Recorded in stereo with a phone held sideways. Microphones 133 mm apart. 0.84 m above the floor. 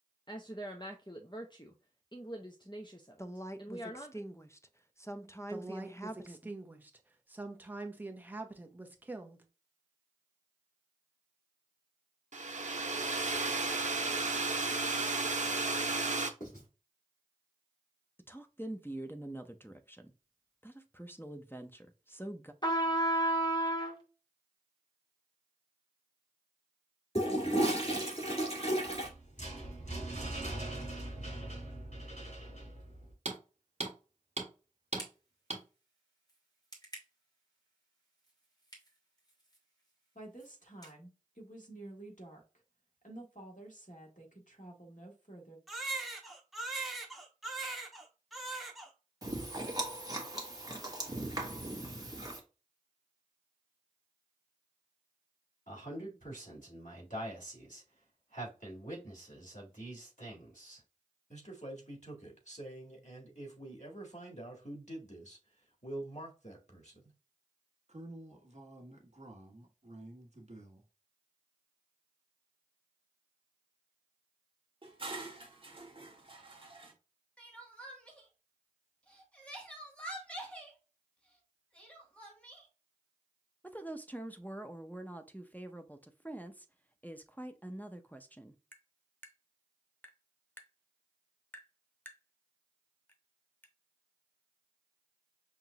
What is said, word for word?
As to their immaculate virtue, England is tenacious of it. The light was extinguished. Sometimes the inhabitant was extinguished. Sometimes the inhabitant was killed. The talk then veered in another direction, that of personal adventure, so gu- By this time, it was nearly dark, and the father said they could travel no further. A hundred persons in my diocese have been witnesses of these things. Mister Fledgeby took it, saying, and if we ever find out who did this, we'll mark that person. Colonel von Gramm rang the bell. They don't love me! They don't love me! They don't love me! Whether those terms were or were not too favorable to France is quite another question.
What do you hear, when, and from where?
0.3 s a woman speaking: 35° left (ahead or behind), 0.6 m
3.2 s a woman speaking: 20° left (ahead or behind), 0.6 m
5.5 s a woman speaking: 10° right (ahead or behind), 0.9 m
12.3 s a hair dryer: 65° right (ahead or behind), 0.6 m
16.4 s writing: 75° left (ahead or behind), 2.5 m
18.2 s a woman speaking: 15° left (ahead or behind), 0.5 m
22.6 s a trumpet: 35° left (ahead or behind), 1.1 m
27.1 s a toilet flushing: 50° left (ahead or behind), 2.5 m
28.9 s a rattle: 65° left (ahead or behind), 3.5 m
33.2 s hammering: 55° right (ahead or behind), 1.3 m
35.0 s a crack: 30° left (ahead or behind), 1.5 m
40.1 s a woman speaking: 70° left (ahead or behind), 1.6 m
45.7 s a baby crying: centre (ahead or behind), 1.1 m
49.2 s chewing: 25° right (ahead or behind), 1.3 m
55.7 s a man speaking: 80° left, 3 m
61.3 s a man speaking: 60° left (ahead or behind), 1.7 m
67.9 s a man speaking: 55° right (ahead or behind), 1.4 m
74.8 s dishes clattering: 40° right (ahead or behind), 1.0 m
77.4 s crying: 10° left (ahead or behind), 1.4 m
83.6 s a woman speaking: 10° left (ahead or behind), 0.5 m
88.7 s tapping: 10° left (ahead or behind), 0.7 m